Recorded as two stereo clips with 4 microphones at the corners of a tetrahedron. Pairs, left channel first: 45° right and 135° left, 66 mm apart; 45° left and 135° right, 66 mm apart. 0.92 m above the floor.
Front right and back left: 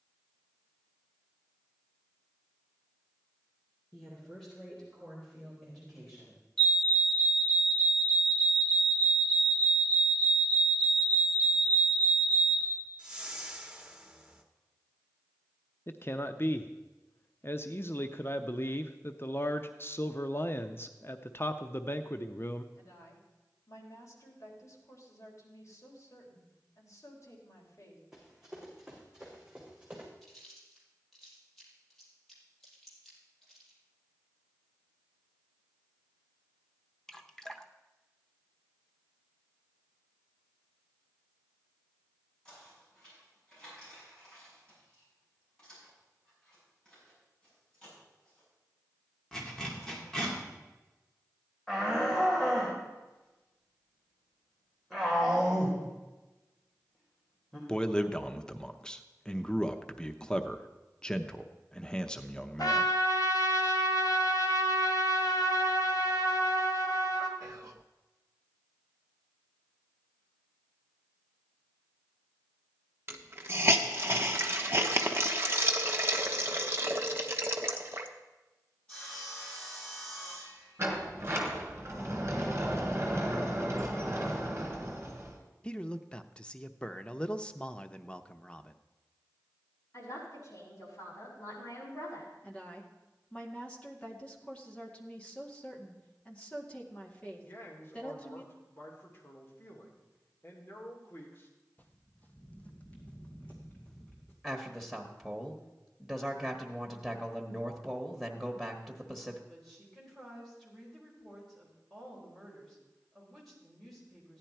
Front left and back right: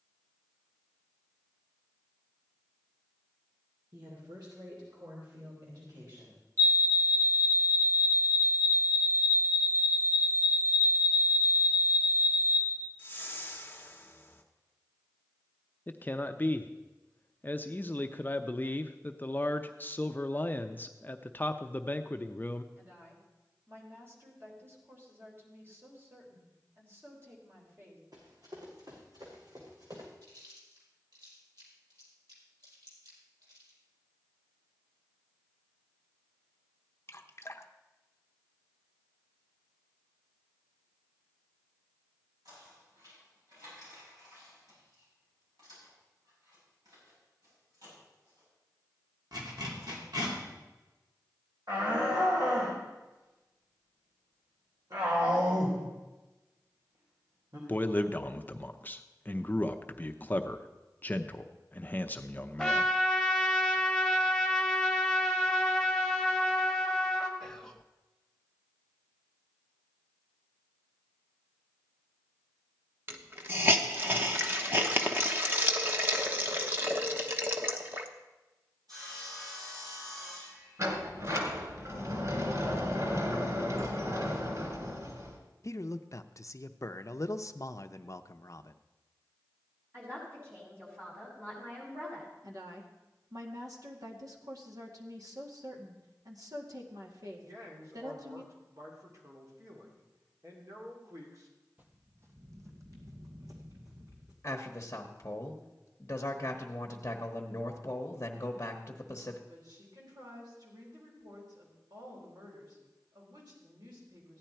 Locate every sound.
3.9 s a woman speaking: 130° right, 3 m; by 6.4 s 140° right, 4 m
6.6 s a fire alarm: 130° right, 2.5 m
13.0 s a whoosh: 75° left, 1.1 m
15.9 s a man speaking: 10° right, 0.6 m
22.8 s a woman speaking: 85° right, 3.5 m
28.1 s running footsteps: 140° right, 4 m; by 30.1 s 155° right, 4.5 m
30.2 s chewing: 130° right, 4 m
37.1 s dripping: 30° left, 0.8 m
42.5 s knocking: 125° right, 8 m
49.3 s a zipper: 130° right, 2.5 m
51.7 s a shout: 135° right, 3 m
57.7 s a man speaking: 20° left, 0.7 m
62.6 s a trumpet: 45° right, 1.7 m
67.4 s whispering: 125° left, 0.5 m
73.1 s a hiss: 175° left, 1.0 m
78.9 s sawing: 115° right, 8 m
80.8 s a sliding door: 175° right, 2.5 m
85.6 s a man speaking: 25° left, 0.6 m
89.9 s a man speaking: 85° right, 6 m
92.4 s a woman speaking: 115° right, 2 m
97.4 s a man speaking: 100° right, 2.5 m
101.8 s footsteps: 90° right, 1.1 m; by 104.3 s 120° right, 3.5 m
104.4 s a man speaking: 55° left, 1.1 m
109.5 s a woman speaking: 135° right, 4.5 m